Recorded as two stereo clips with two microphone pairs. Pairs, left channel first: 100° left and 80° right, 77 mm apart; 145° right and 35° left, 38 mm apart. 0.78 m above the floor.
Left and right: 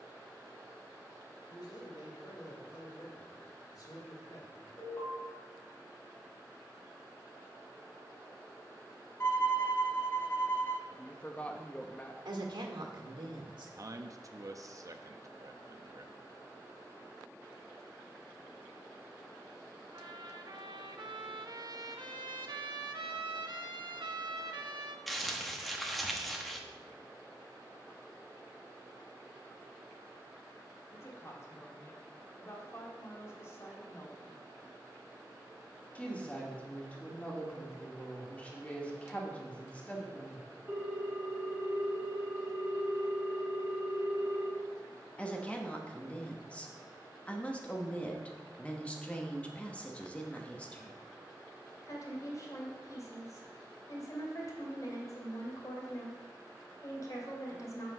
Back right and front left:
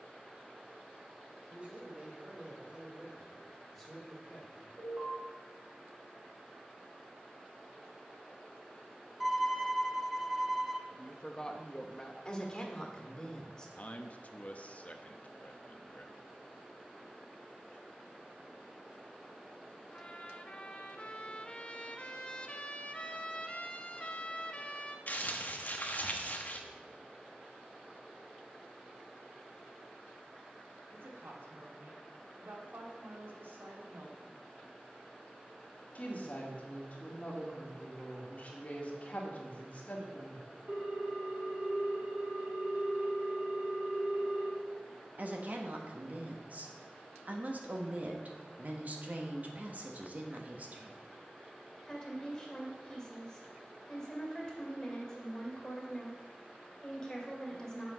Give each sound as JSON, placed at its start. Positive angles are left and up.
{"t": 1.5, "sound": "a man speaking", "azimuth_deg": 85, "distance_m": 3.0}
{"t": 4.8, "sound": "an alarm", "azimuth_deg": 70, "distance_m": 2.0}
{"t": 9.2, "sound": "a violin", "azimuth_deg": 125, "distance_m": 0.7}
{"t": 10.9, "sound": "a woman speaking", "azimuth_deg": 160, "distance_m": 0.7}
{"t": 12.2, "sound": "a woman speaking", "azimuth_deg": -75, "distance_m": 1.7}
{"t": 13.8, "sound": "a man speaking", "azimuth_deg": -110, "distance_m": 0.7}
{"t": 19.9, "sound": "a trumpet", "azimuth_deg": -90, "distance_m": 0.8}
{"t": 25.1, "sound": "crumpling", "azimuth_deg": -170, "distance_m": 1.0}
{"t": 30.9, "sound": "a woman speaking", "azimuth_deg": 45, "distance_m": 1.7}
{"t": 36.0, "sound": "a woman speaking", "azimuth_deg": 170, "distance_m": 2.0}
{"t": 40.7, "sound": "a ringtone", "azimuth_deg": -20, "distance_m": 2.0}
{"t": 45.2, "sound": "a woman speaking", "azimuth_deg": 30, "distance_m": 1.2}
{"t": 51.8, "sound": "a woman speaking", "azimuth_deg": 145, "distance_m": 2.5}